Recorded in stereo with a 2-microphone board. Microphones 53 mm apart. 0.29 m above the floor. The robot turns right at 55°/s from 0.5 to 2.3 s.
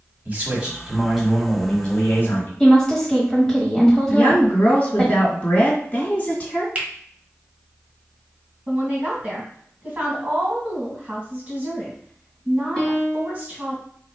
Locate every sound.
0.2 s a man speaking: 40° right, 1.4 m; by 2.5 s 60° left, 1.4 m
2.6 s a woman speaking: 10° left (ahead or behind), 1.7 m
4.1 s a woman speaking: 25° left (ahead or behind), 2 m
6.8 s a finger snap: 30° right (ahead or behind), 1.0 m
8.7 s a woman speaking: 30° right (ahead or behind), 1.7 m
12.8 s a piano: 15° left (ahead or behind), 1.3 m